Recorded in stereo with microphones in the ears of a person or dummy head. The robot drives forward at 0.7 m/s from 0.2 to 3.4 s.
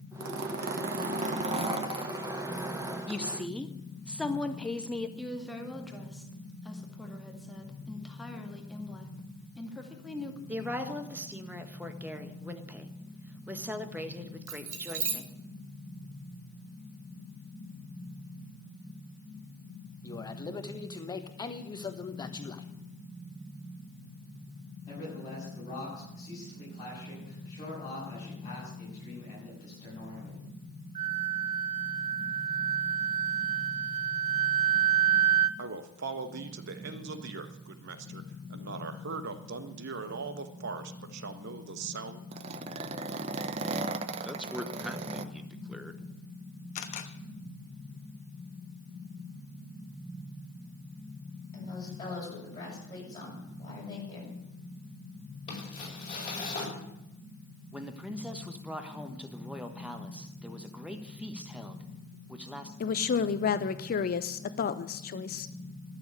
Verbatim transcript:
You see? Someone pays me. He was very well dressed, as the porter had said, entirely in black, and perfectly new. The arrival of the steamer at Fort Garry, Winnipeg, was celebrated with great rejoicing. You are at liberty to make any use of them that you like. Nevertheless, the rocks, ceaselessly clashing, shore off as she passed the extreme end of the sternorium. I will follow thee to the ends of the earth, good master, and not a herd of dun deer in all the forest but shall know the sound. That's worth patenting, he declared. And those fellows with the brass plates on, why are they here? When the princess was brought home to the royal palace, there was a great feast held, which lasted... It was surely rather a curious, a thoughtless choice.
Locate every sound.
0.2 s a zipper: 80° right, 0.9 m; by 3.0 s 25° right (ahead or behind), 2 m
3.1 s a woman speaking: 5° left (ahead or behind), 0.6 m; by 5.1 s centre (ahead or behind), 0.8 m
5.2 s a woman speaking: 5° right (ahead or behind), 2 m
10.5 s a woman speaking: 10° right (ahead or behind), 1.4 m
14.5 s keys jangling: 40° right (ahead or behind), 1.8 m
20.0 s a man speaking: 20° left (ahead or behind), 1.3 m
24.9 s a man speaking: 25° left (ahead or behind), 7 m
30.9 s a flute: 30° right (ahead or behind), 0.6 m
35.6 s a man speaking: 75° right (ahead or behind), 1.2 m
42.3 s a zipper: 35° right (ahead or behind), 0.6 m
44.2 s a man speaking: centre (ahead or behind), 0.9 m
46.8 s a camera shutter: 40° left (ahead or behind), 0.9 m
51.5 s a woman speaking: 25° left (ahead or behind), 7.5 m
55.5 s crumpling: 35° left (ahead or behind), 5.5 m
57.7 s a man speaking: 10° right (ahead or behind), 1.3 m
62.8 s a woman speaking: 50° left (ahead or behind), 0.8 m